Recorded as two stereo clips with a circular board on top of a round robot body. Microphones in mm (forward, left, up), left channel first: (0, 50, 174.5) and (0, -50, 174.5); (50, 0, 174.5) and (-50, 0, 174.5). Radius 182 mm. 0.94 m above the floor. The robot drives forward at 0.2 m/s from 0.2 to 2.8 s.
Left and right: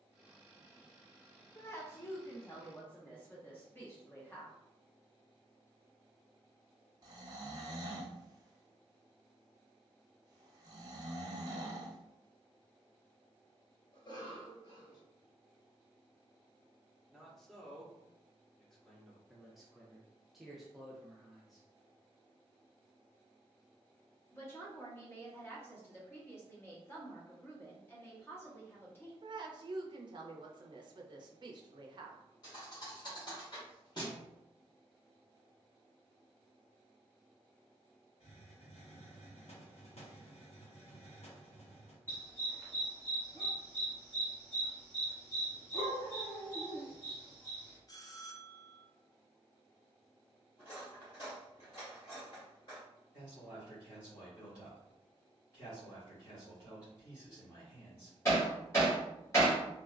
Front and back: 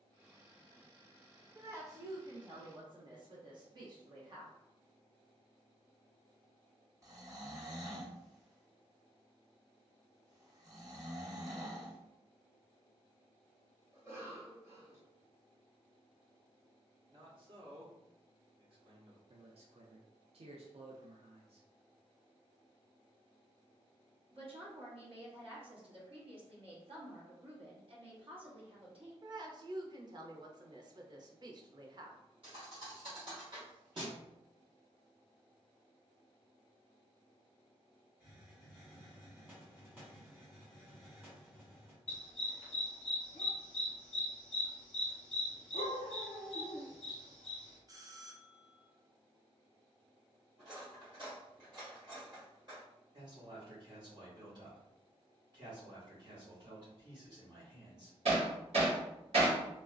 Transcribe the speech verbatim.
Perhaps you can tell me what's amiss with this beastly cow. Not so, exclaimed the... Her lips quivered. Tears flowed from her eyes. But John Hornby may have had access to the previously made thumb mark of Reuben, and may possibly have obtained... Perhaps you can tell me what's amiss with this beastly cow. Castle after castle I built up. Castle after castle fell to pieces in my hands.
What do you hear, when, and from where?
1.6 s a woman speaking: 135° left, 0.6 m; by 4.5 s 155° left, 0.7 m
7.0 s snoring: 130° right, 1.0 m
13.9 s a cough: 125° left, 1.5 m
17.1 s a man speaking: 175° left, 1.3 m
19.3 s a man speaking: straight behind, 0.5 m
24.3 s a woman speaking: 155° left, 1.3 m
29.2 s a woman speaking: 135° right, 0.6 m
32.4 s a thud: 140° left, 0.5 m
38.2 s a hiss: 105° left, 1.1 m
42.1 s a dog barking: 15° left, 0.7 m
47.9 s a bell: 135° left, 0.6 m
50.6 s cutlery clinking: 135° left, 1.9 m
53.1 s a man speaking: 140° left, 1.5 m
58.2 s hammering: 155° left, 1.3 m